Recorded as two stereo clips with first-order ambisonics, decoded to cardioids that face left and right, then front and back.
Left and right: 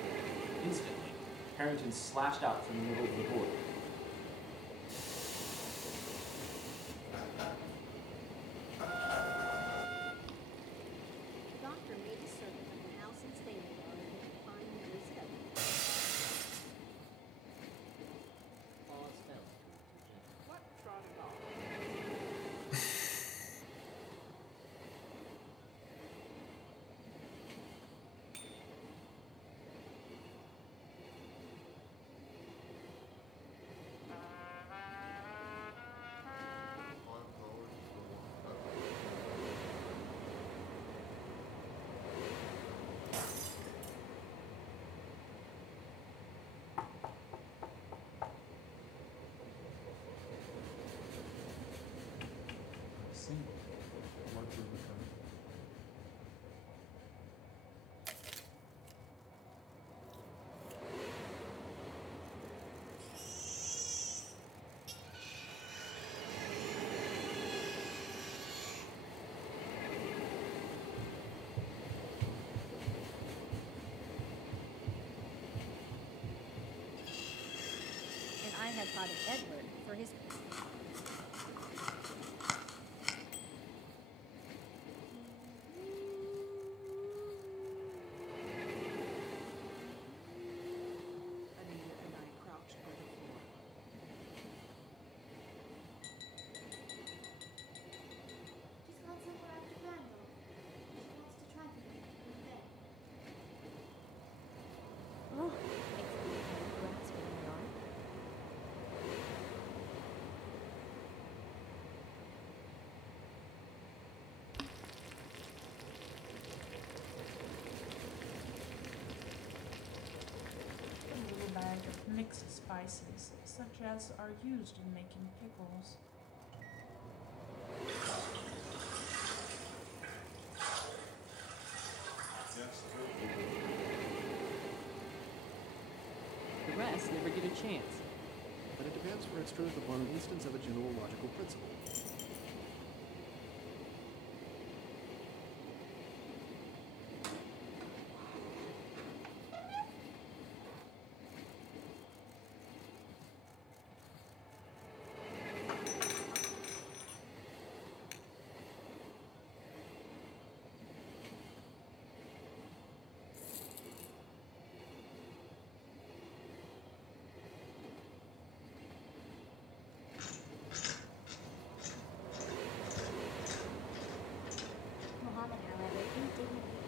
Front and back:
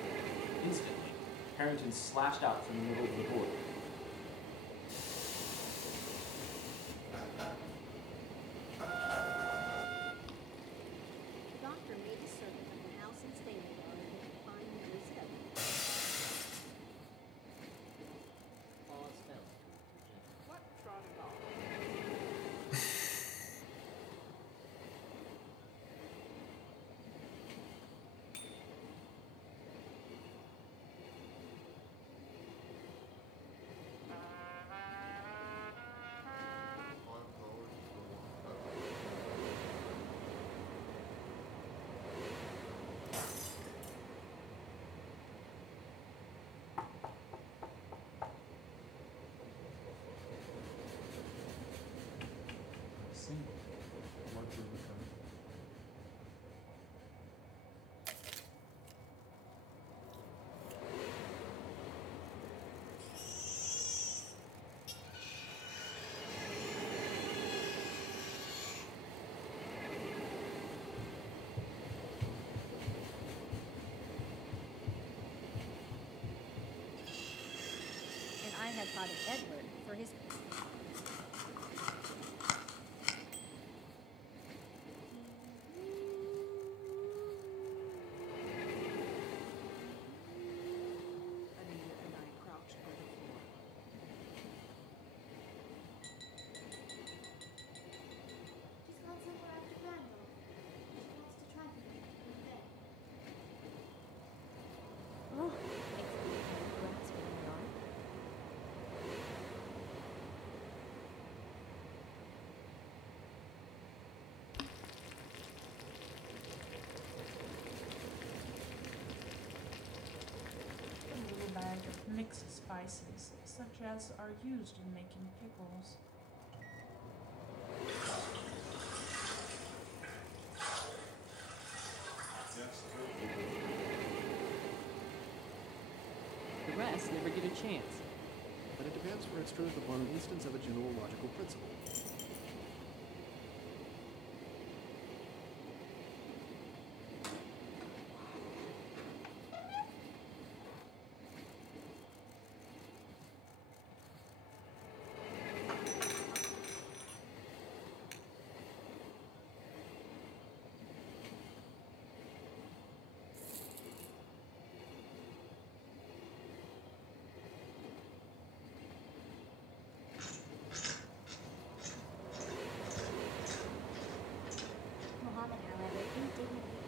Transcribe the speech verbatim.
Instantly, Harrington slashed out from the middle of the board. Doctor made a circuit of the house and stable yard and find Mary Seven. Pause fell. What trotted off? Single. Luxury return. And I had thought of Edward for his... Bag of mixed spices, such as are used in making pickles. The rest never get a chance. But it depends for its truth upon an instance of a general logical principle. Muhammad, however, indignantly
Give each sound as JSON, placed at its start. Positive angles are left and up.
{"t": 0.6, "sound": "a man speaking", "azimuth_deg": -10, "distance_m": 4.5}
{"t": 4.9, "sound": "a hiss", "azimuth_deg": 10, "distance_m": 4.0}
{"t": 7.0, "sound": "a sliding door", "azimuth_deg": 95, "distance_m": 0.6}
{"t": 8.9, "sound": "a flute", "azimuth_deg": -145, "distance_m": 1.1}
{"t": 10.2, "sound": "boiling", "azimuth_deg": -65, "distance_m": 2.5}
{"t": 11.5, "sound": "a woman speaking", "azimuth_deg": -165, "distance_m": 1.5}
{"t": 15.6, "sound": "breaking glass", "azimuth_deg": -65, "distance_m": 1.7}
{"t": 18.7, "sound": "a man speaking", "azimuth_deg": -115, "distance_m": 1.8}
{"t": 20.5, "sound": "a woman speaking", "azimuth_deg": -100, "distance_m": 1.7}
{"t": 22.7, "sound": "breathing", "azimuth_deg": 40, "distance_m": 0.7}
{"t": 28.3, "sound": "a bicycle bell", "azimuth_deg": -5, "distance_m": 6.5}
{"t": 34.1, "sound": "a trumpet", "azimuth_deg": 150, "distance_m": 3.5}
{"t": 37.0, "sound": "a man speaking", "azimuth_deg": 60, "distance_m": 7.5}
{"t": 43.0, "sound": "breaking glass", "azimuth_deg": -90, "distance_m": 8.5}
{"t": 46.8, "sound": "knocking", "azimuth_deg": 60, "distance_m": 1.4}
{"t": 53.0, "sound": "a man speaking", "azimuth_deg": 65, "distance_m": 5.5}
{"t": 58.0, "sound": "chewing", "azimuth_deg": -150, "distance_m": 1.5}
{"t": 63.0, "sound": "a baby crying", "azimuth_deg": -20, "distance_m": 7.0}
{"t": 65.0, "sound": "cutlery clinking", "azimuth_deg": -15, "distance_m": 6.0}
{"t": 70.7, "sound": "running footsteps", "azimuth_deg": -100, "distance_m": 5.5}
{"t": 77.0, "sound": "cutlery clinking", "azimuth_deg": 110, "distance_m": 1.4}
{"t": 78.4, "sound": "a woman speaking", "azimuth_deg": -95, "distance_m": 0.8}
{"t": 80.3, "sound": "scissors", "azimuth_deg": 10, "distance_m": 2.5}
{"t": 83.3, "sound": "a bicycle bell", "azimuth_deg": 105, "distance_m": 6.5}
{"t": 85.1, "sound": "singing", "azimuth_deg": 175, "distance_m": 1.6}
{"t": 91.6, "sound": "a woman speaking", "azimuth_deg": -25, "distance_m": 1.5}
{"t": 96.0, "sound": "tapping", "azimuth_deg": 70, "distance_m": 5.5}
{"t": 98.8, "sound": "a woman speaking", "azimuth_deg": -15, "distance_m": 7.5}
{"t": 105.3, "sound": "a woman speaking", "azimuth_deg": 10, "distance_m": 1.0}
{"t": 114.5, "sound": "boiling", "azimuth_deg": -10, "distance_m": 1.3}
{"t": 121.1, "sound": "a woman speaking", "azimuth_deg": 85, "distance_m": 3.5}
{"t": 126.4, "sound": "a microwave", "azimuth_deg": -115, "distance_m": 2.5}
{"t": 127.9, "sound": "a splash", "azimuth_deg": -95, "distance_m": 8.0}
{"t": 132.5, "sound": "a man speaking", "azimuth_deg": 65, "distance_m": 8.5}
{"t": 136.7, "sound": "a man speaking", "azimuth_deg": -155, "distance_m": 0.6}
{"t": 138.8, "sound": "a man speaking", "azimuth_deg": -130, "distance_m": 1.4}
{"t": 141.8, "sound": "a dropped coin", "azimuth_deg": 40, "distance_m": 1.9}
{"t": 147.1, "sound": "keys jangling", "azimuth_deg": -75, "distance_m": 5.0}
{"t": 149.2, "sound": "a squeak", "azimuth_deg": -30, "distance_m": 0.7}
{"t": 155.7, "sound": "a doorbell", "azimuth_deg": 80, "distance_m": 3.0}
{"t": 163.3, "sound": "a dropped coin", "azimuth_deg": 110, "distance_m": 2.0}
{"t": 170.2, "sound": "a squeak", "azimuth_deg": 80, "distance_m": 6.0}
{"t": 175.2, "sound": "a woman speaking", "azimuth_deg": 125, "distance_m": 5.0}